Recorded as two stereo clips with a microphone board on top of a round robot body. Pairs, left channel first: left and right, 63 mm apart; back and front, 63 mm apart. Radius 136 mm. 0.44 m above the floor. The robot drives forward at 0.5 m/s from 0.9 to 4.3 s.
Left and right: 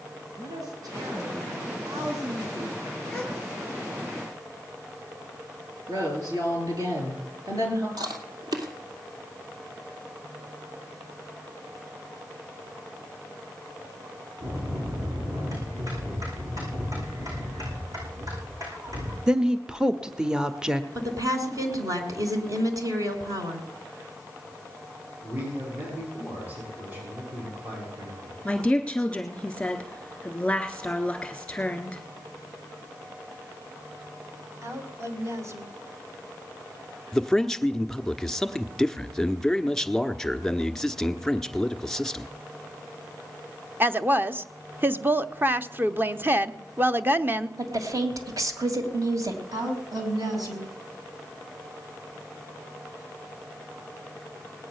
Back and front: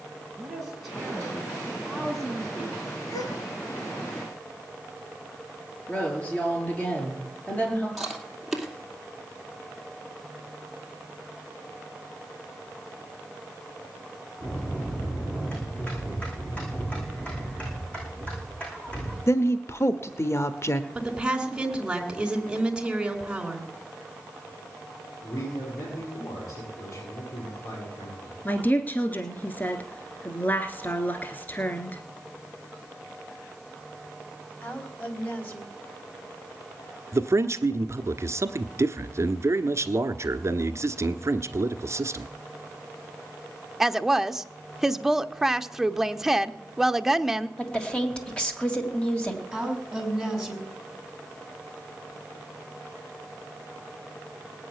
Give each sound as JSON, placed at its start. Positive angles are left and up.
{"t": 0.4, "sound": "a woman speaking", "azimuth_deg": -90, "distance_m": 6.0}
{"t": 3.1, "sound": "a gasp", "azimuth_deg": 165, "distance_m": 2.5}
{"t": 5.9, "sound": "a woman speaking", "azimuth_deg": -115, "distance_m": 7.5}
{"t": 8.0, "sound": "chewing", "azimuth_deg": -90, "distance_m": 2.5}
{"t": 14.4, "sound": "a bell", "azimuth_deg": -115, "distance_m": 9.0}
{"t": 19.3, "sound": "a woman speaking", "azimuth_deg": -165, "distance_m": 1.0}
{"t": 20.9, "sound": "a woman speaking", "azimuth_deg": -80, "distance_m": 3.0}
{"t": 25.2, "sound": "a man speaking", "azimuth_deg": -145, "distance_m": 6.5}
{"t": 28.4, "sound": "a woman speaking", "azimuth_deg": 150, "distance_m": 1.6}
{"t": 34.6, "sound": "a woman speaking", "azimuth_deg": -125, "distance_m": 3.0}
{"t": 37.1, "sound": "a man speaking", "azimuth_deg": 10, "distance_m": 1.3}
{"t": 43.8, "sound": "a woman speaking", "azimuth_deg": -80, "distance_m": 0.9}
{"t": 47.6, "sound": "a woman speaking", "azimuth_deg": -110, "distance_m": 3.0}
{"t": 49.5, "sound": "a woman speaking", "azimuth_deg": -95, "distance_m": 6.0}